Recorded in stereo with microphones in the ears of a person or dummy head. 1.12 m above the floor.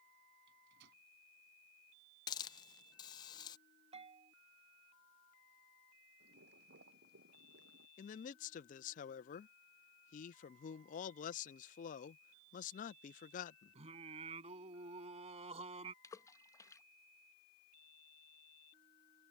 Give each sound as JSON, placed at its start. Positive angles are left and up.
{"t": 0.5, "sound": "a microwave", "side_deg": -60}
{"t": 2.3, "sound": "a hiss", "side_deg": 20}
{"t": 3.9, "sound": "a bell", "side_deg": -35}
{"t": 6.2, "sound": "boiling", "side_deg": -60}
{"t": 8.0, "sound": "a man speaking", "side_deg": 40}
{"t": 13.8, "sound": "singing", "side_deg": -35}
{"t": 16.0, "sound": "a splash", "side_deg": 15}